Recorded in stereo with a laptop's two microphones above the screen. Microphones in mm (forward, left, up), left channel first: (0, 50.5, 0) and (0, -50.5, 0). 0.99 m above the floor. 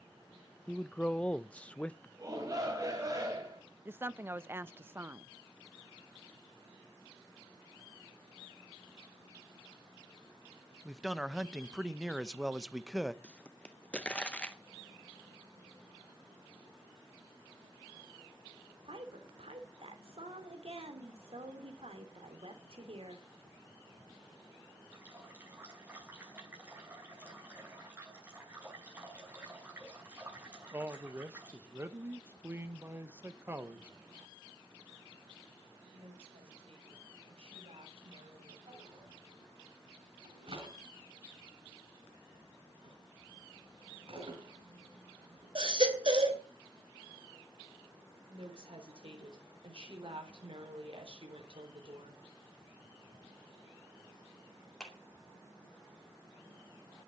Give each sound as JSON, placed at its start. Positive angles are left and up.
{"t": 0.7, "sound": "a man speaking", "side_deg": 15, "distance_m": 0.6}
{"t": 2.2, "sound": "a shout", "side_deg": -35, "distance_m": 6.0}
{"t": 3.9, "sound": "a woman speaking", "side_deg": -20, "distance_m": 0.6}
{"t": 10.8, "sound": "a man speaking", "side_deg": -5, "distance_m": 0.8}
{"t": 13.2, "sound": "a pop", "side_deg": 10, "distance_m": 0.7}
{"t": 18.9, "sound": "a woman speaking", "side_deg": -70, "distance_m": 3.0}
{"t": 24.9, "sound": "a running tap", "side_deg": -20, "distance_m": 6.5}
{"t": 30.7, "sound": "a man speaking", "side_deg": -25, "distance_m": 1.0}
{"t": 35.9, "sound": "a woman speaking", "side_deg": -75, "distance_m": 5.0}
{"t": 38.7, "sound": "a drawer", "side_deg": -60, "distance_m": 4.5}
{"t": 45.5, "sound": "a baby crying", "side_deg": -55, "distance_m": 2.5}
{"t": 48.3, "sound": "a woman speaking", "side_deg": -60, "distance_m": 4.0}
{"t": 54.8, "sound": "a clap", "side_deg": 5, "distance_m": 2.5}